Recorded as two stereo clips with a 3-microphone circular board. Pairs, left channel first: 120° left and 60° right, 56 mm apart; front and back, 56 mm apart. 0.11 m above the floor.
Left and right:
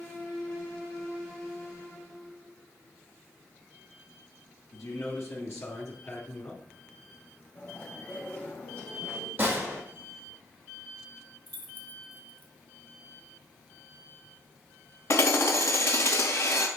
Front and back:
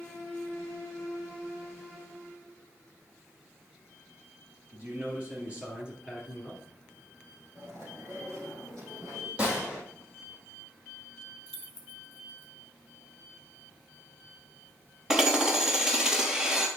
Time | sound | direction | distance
4.7 | a man speaking | 135° left | 2.5 m
7.5 | chewing | 170° left | 4 m
9.4 | a gunshot | 115° right | 4 m
11.5 | keys jangling | 75° left | 1.8 m
15.1 | hammering | 105° left | 1.2 m